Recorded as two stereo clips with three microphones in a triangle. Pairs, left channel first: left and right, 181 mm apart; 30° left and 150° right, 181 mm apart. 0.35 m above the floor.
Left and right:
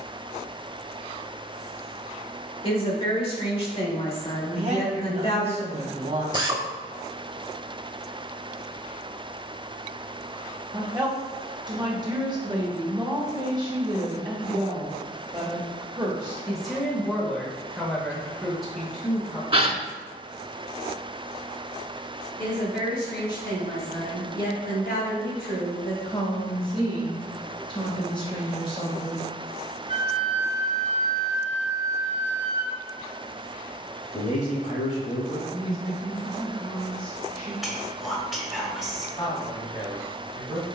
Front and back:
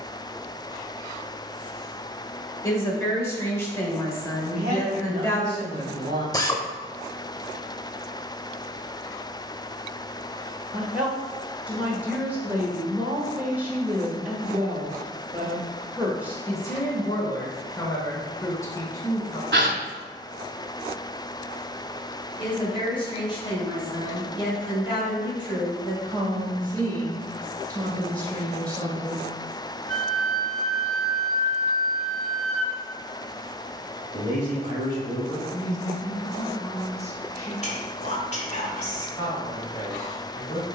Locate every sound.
2.6 s a woman speaking: 90° left, 1.2 m
4.5 s a man speaking: 115° right, 2 m
6.3 s a drill: 35° right, 0.7 m
10.7 s a woman speaking: 80° right, 1.2 m
16.5 s a woman speaking: straight ahead, 1.1 m
19.5 s a gasp: 150° right, 0.6 m
22.4 s a woman speaking: 85° left, 2.0 m
26.1 s a woman speaking: 105° left, 1.5 m
29.9 s a flute: 60° right, 0.8 m
34.1 s a man speaking: 60° left, 1.5 m
35.5 s a woman speaking: 80° right, 1.9 m
37.6 s whispering: straight ahead, 1.1 m
39.2 s a man speaking: 50° left, 1.6 m